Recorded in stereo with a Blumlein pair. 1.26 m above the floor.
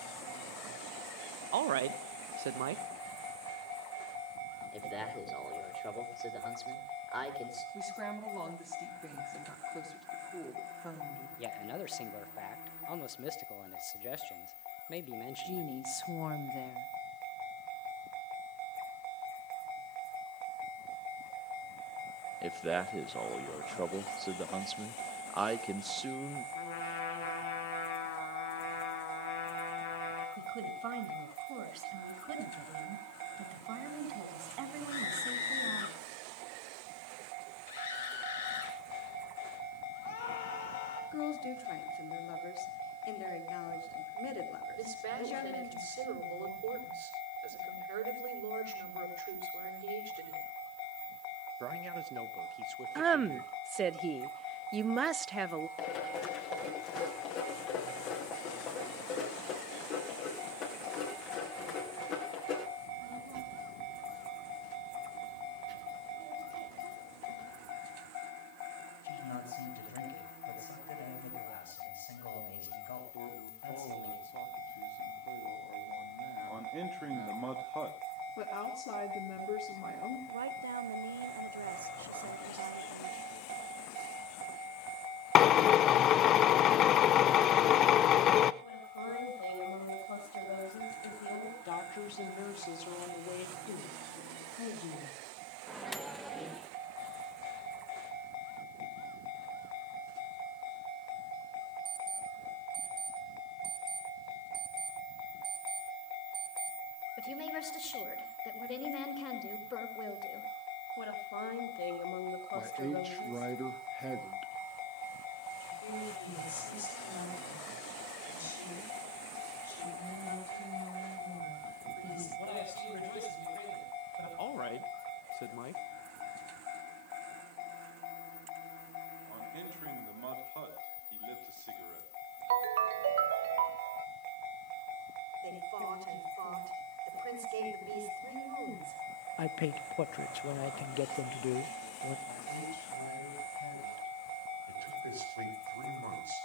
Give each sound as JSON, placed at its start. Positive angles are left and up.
{"t": 1.5, "sound": "a woman speaking", "azimuth_deg": -55, "distance_m": 0.8}
{"t": 4.7, "sound": "a man speaking", "azimuth_deg": 10, "distance_m": 4.0}
{"t": 7.7, "sound": "a woman speaking", "azimuth_deg": -5, "distance_m": 3.5}
{"t": 11.4, "sound": "a man speaking", "azimuth_deg": 30, "distance_m": 0.9}
{"t": 15.4, "sound": "a woman speaking", "azimuth_deg": 35, "distance_m": 1.3}
{"t": 22.4, "sound": "a man speaking", "azimuth_deg": -15, "distance_m": 1.0}
{"t": 26.5, "sound": "a trumpet", "azimuth_deg": 55, "distance_m": 5.5}
{"t": 30.4, "sound": "a woman speaking", "azimuth_deg": -40, "distance_m": 5.5}
{"t": 34.9, "sound": "a scream", "azimuth_deg": 60, "distance_m": 6.5}
{"t": 41.1, "sound": "a woman speaking", "azimuth_deg": 45, "distance_m": 3.0}
{"t": 44.8, "sound": "a woman speaking", "azimuth_deg": -55, "distance_m": 6.5}
{"t": 51.6, "sound": "a man speaking", "azimuth_deg": -35, "distance_m": 1.4}
{"t": 53.0, "sound": "a woman speaking", "azimuth_deg": -25, "distance_m": 0.6}
{"t": 55.8, "sound": "running footsteps", "azimuth_deg": 35, "distance_m": 4.0}
{"t": 62.8, "sound": "a child speaking", "azimuth_deg": -50, "distance_m": 2.5}
{"t": 69.0, "sound": "a man speaking", "azimuth_deg": 70, "distance_m": 6.5}
{"t": 73.1, "sound": "a man speaking", "azimuth_deg": 65, "distance_m": 2.5}
{"t": 76.5, "sound": "a man speaking", "azimuth_deg": -20, "distance_m": 1.9}
{"t": 78.4, "sound": "a woman speaking", "azimuth_deg": 50, "distance_m": 3.5}
{"t": 80.3, "sound": "a woman speaking", "azimuth_deg": -70, "distance_m": 0.9}
{"t": 85.3, "sound": "a drill", "azimuth_deg": 30, "distance_m": 0.7}
{"t": 88.6, "sound": "a woman speaking", "azimuth_deg": 70, "distance_m": 5.5}
{"t": 91.7, "sound": "a woman speaking", "azimuth_deg": 45, "distance_m": 3.0}
{"t": 93.7, "sound": "a woman speaking", "azimuth_deg": 55, "distance_m": 3.5}
{"t": 95.7, "sound": "a microwave", "azimuth_deg": 0, "distance_m": 1.3}
{"t": 101.8, "sound": "an alarm clock", "azimuth_deg": -25, "distance_m": 2.5}
{"t": 107.2, "sound": "a woman speaking", "azimuth_deg": 30, "distance_m": 4.0}
{"t": 111.0, "sound": "a woman speaking", "azimuth_deg": 55, "distance_m": 2.5}
{"t": 112.5, "sound": "a man speaking", "azimuth_deg": -15, "distance_m": 1.6}
{"t": 115.6, "sound": "a woman speaking", "azimuth_deg": 65, "distance_m": 8.5}
{"t": 122.4, "sound": "a man speaking", "azimuth_deg": 70, "distance_m": 7.5}
{"t": 124.4, "sound": "a woman speaking", "azimuth_deg": 55, "distance_m": 0.8}
{"t": 129.3, "sound": "a man speaking", "azimuth_deg": -60, "distance_m": 3.0}
{"t": 132.5, "sound": "a ringtone", "azimuth_deg": -60, "distance_m": 0.5}
{"t": 135.4, "sound": "a woman speaking", "azimuth_deg": -60, "distance_m": 7.0}
{"t": 139.4, "sound": "a man speaking", "azimuth_deg": 55, "distance_m": 0.6}
{"t": 142.3, "sound": "a man speaking", "azimuth_deg": 65, "distance_m": 8.5}
{"t": 144.7, "sound": "a man speaking", "azimuth_deg": -70, "distance_m": 4.5}